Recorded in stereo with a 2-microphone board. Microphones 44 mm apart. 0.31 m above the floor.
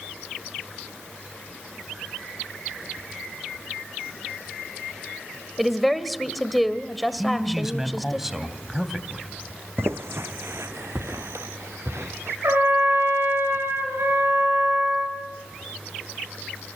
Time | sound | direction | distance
5.6 | a woman speaking | centre (ahead or behind) | 1.3 m
7.2 | a man speaking | 5° right (ahead or behind) | 2 m
9.8 | footsteps | 65° right (ahead or behind) | 0.7 m
12.4 | a trumpet | 65° right (ahead or behind) | 6 m